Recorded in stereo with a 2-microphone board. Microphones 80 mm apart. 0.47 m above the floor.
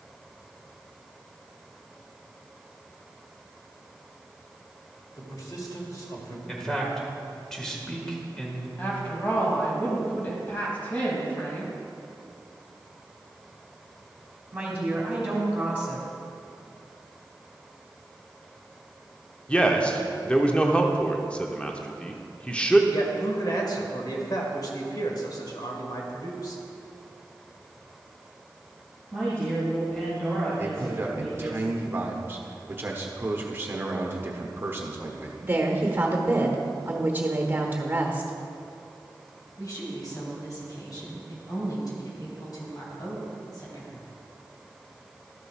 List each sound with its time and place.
5.2 s a man speaking: 50° left (ahead or behind), 1.8 m
6.5 s a man speaking: 5° left (ahead or behind), 1.6 m
8.8 s a woman speaking: 20° left (ahead or behind), 2.5 m
14.5 s a woman speaking: 15° right (ahead or behind), 2.5 m
19.5 s a man speaking: 15° left (ahead or behind), 0.7 m
22.9 s a man speaking: 55° left (ahead or behind), 1.6 m
29.1 s a woman speaking: 25° left (ahead or behind), 3 m
30.6 s a man speaking: 30° right (ahead or behind), 0.9 m
35.4 s a woman speaking: 20° right (ahead or behind), 1.2 m
39.6 s a woman speaking: 50° left (ahead or behind), 3 m